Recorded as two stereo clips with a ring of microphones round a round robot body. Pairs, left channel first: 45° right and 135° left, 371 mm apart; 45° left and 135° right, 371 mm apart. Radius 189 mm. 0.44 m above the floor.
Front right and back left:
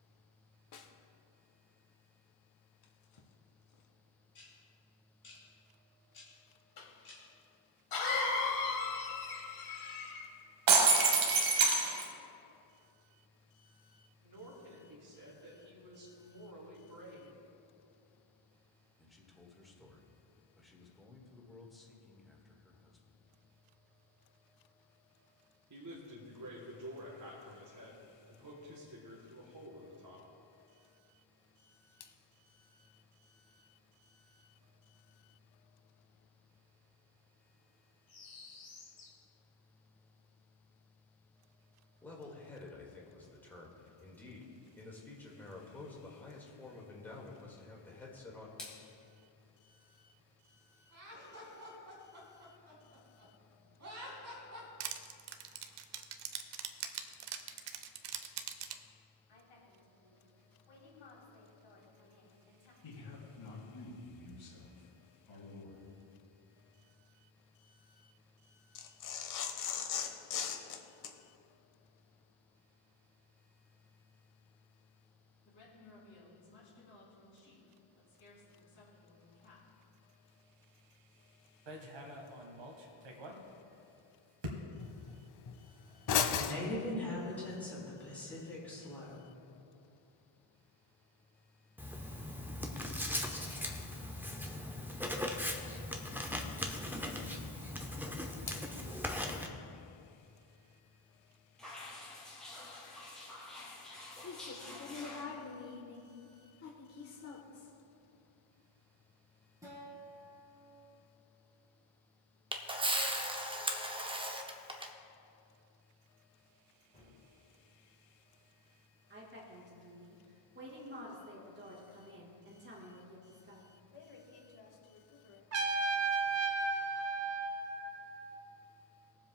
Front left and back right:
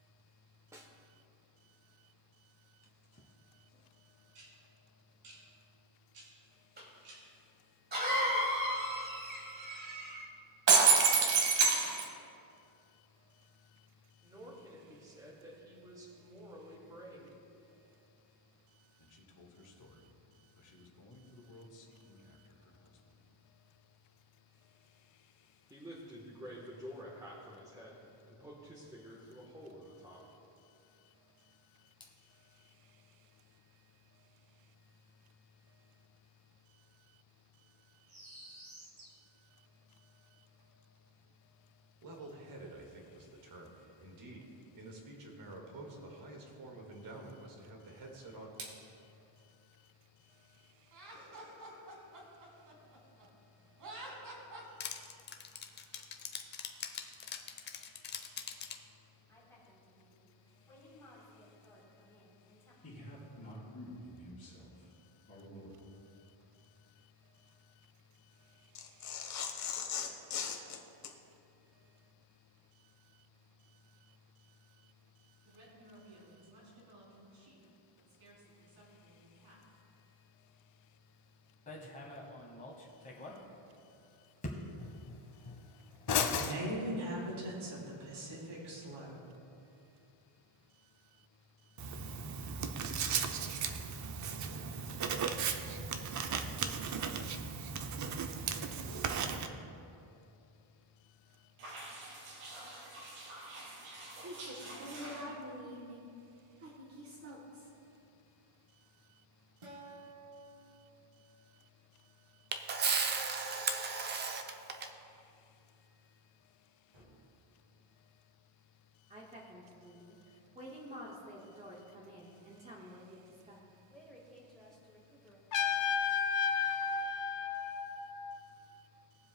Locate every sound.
0.7 s a snare drum: 55° right, 1.1 m
2.8 s a drawer: 20° right, 1.3 m
4.3 s ticking: 105° right, 3.5 m
6.8 s a cough: 70° right, 2.5 m
10.7 s breaking glass: 170° left, 1.2 m
14.2 s a woman speaking: 145° left, 1.9 m
19.0 s a man speaking: 45° left, 1.6 m
25.7 s a man speaking: 145° left, 1.3 m
32.0 s a splash: 35° right, 1.1 m
38.1 s a bird: 105° right, 3.5 m
42.0 s a man speaking: 130° right, 1.8 m
48.6 s a splash: 135° right, 2 m
50.9 s laughter: 175° right, 3.5 m
54.8 s crushing: 110° left, 0.6 m
59.3 s a woman speaking: 40° right, 3.5 m
62.8 s a man speaking: 15° right, 3 m
68.8 s tearing paper: 5° right, 1.0 m
75.5 s a woman speaking: 105° right, 4 m
81.7 s hammering: 115° left, 1.4 m
84.8 s a pop: straight ahead, 0.8 m
86.3 s a woman speaking: 130° right, 3.5 m
91.8 s writing: 140° right, 0.7 m
98.5 s a splash: 125° right, 0.8 m
101.6 s dripping: 135° right, 2.5 m
104.2 s a woman speaking: 90° right, 1.3 m
109.6 s a guitar: 145° right, 3.5 m
112.5 s a camera shutter: 160° right, 0.7 m
116.9 s a gunshot: 115° right, 3 m
119.1 s a woman speaking: 165° left, 1.3 m
123.9 s a woman speaking: 45° right, 2 m
125.5 s a trumpet: 85° left, 0.8 m